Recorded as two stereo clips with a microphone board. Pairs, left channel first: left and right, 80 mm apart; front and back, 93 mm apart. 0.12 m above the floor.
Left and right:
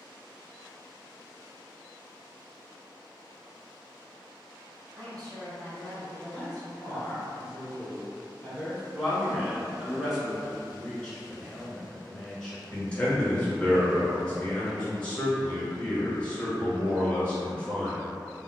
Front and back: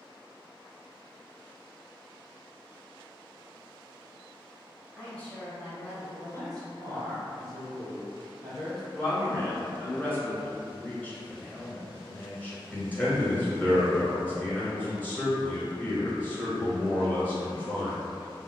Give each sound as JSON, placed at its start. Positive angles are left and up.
{"t": 5.0, "sound": "a woman speaking", "azimuth_deg": -85, "distance_m": 2.0}
{"t": 6.3, "sound": "a man speaking", "azimuth_deg": -170, "distance_m": 2.0}
{"t": 8.9, "sound": "a man speaking", "azimuth_deg": -5, "distance_m": 1.2}
{"t": 10.7, "sound": "a man speaking", "azimuth_deg": 30, "distance_m": 1.0}
{"t": 12.7, "sound": "a man speaking", "azimuth_deg": 35, "distance_m": 1.2}